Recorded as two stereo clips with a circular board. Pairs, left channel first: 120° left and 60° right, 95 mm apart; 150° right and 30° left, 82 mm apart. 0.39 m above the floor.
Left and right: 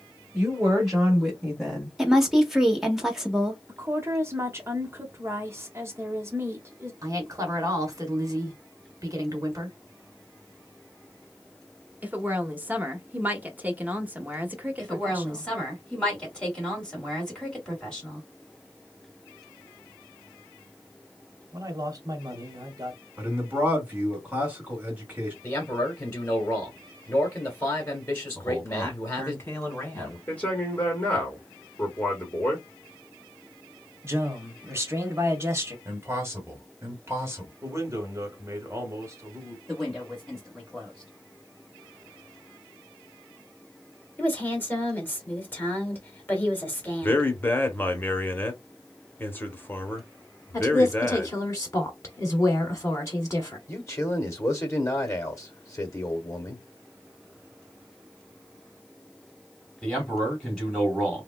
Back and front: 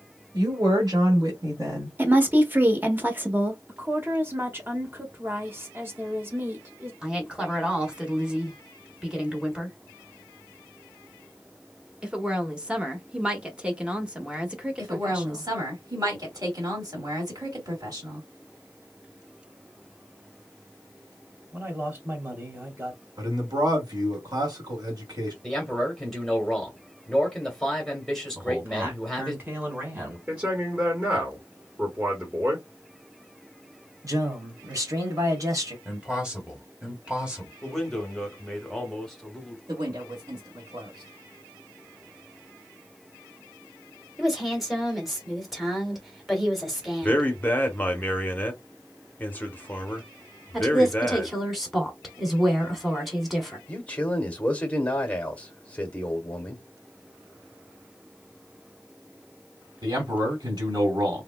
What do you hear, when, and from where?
0.3 s a woman speaking: 25° left, 2.0 m; by 1.9 s 35° left, 1.2 m
2.0 s a woman speaking: 25° left, 0.8 m
3.7 s a woman speaking: 15° right, 1.0 m
7.0 s a woman speaking: 40° right, 1.5 m
12.0 s a woman speaking: 25° right, 0.8 m
14.8 s a woman speaking: 40° left, 2.5 m
21.5 s a man speaking: 25° right, 1.2 m
23.2 s a man speaking: 15° left, 2 m
25.4 s a man speaking: 120° left, 1.3 m
28.4 s a man speaking: 80° left, 1.8 m
30.3 s a man speaking: 65° left, 1.4 m
34.0 s a man speaking: 5° right, 1.5 m
35.9 s a man speaking: 30° right, 1.6 m
37.6 s a man speaking: 65° right, 1.2 m
39.7 s a woman speaking: 30° left, 1.7 m
44.2 s a woman speaking: 115° left, 1.4 m
47.0 s a man speaking: 165° left, 0.9 m
50.5 s a woman speaking: 115° left, 1.4 m
53.7 s a man speaking: 145° left, 0.9 m
59.8 s a man speaking: 40° left, 2 m